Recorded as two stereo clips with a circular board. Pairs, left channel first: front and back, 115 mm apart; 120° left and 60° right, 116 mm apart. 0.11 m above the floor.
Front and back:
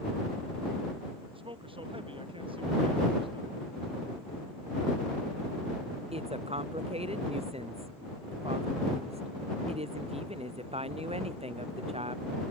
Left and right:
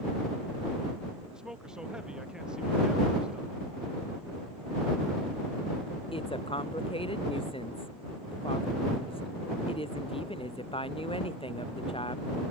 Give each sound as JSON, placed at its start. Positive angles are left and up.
{"t": 1.3, "sound": "a man speaking", "azimuth_deg": -145}
{"t": 6.1, "sound": "a woman speaking", "azimuth_deg": 155}